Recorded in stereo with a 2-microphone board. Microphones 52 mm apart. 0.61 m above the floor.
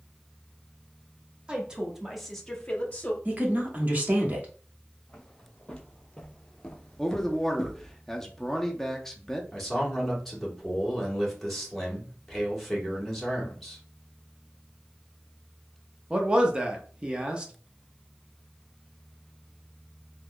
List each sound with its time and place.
1.5 s a woman speaking: 20° right (ahead or behind), 1.0 m; by 3.1 s 35° left (ahead or behind), 1.0 m
3.2 s a woman speaking: 35° right (ahead or behind), 1.0 m
5.1 s footsteps: 15° left (ahead or behind), 1.6 m; by 8.0 s 5° left (ahead or behind), 0.7 m
7.0 s a man speaking: 10° left (ahead or behind), 0.6 m
9.5 s a man speaking: 5° left (ahead or behind), 1.3 m
16.1 s a man speaking: 20° right (ahead or behind), 0.5 m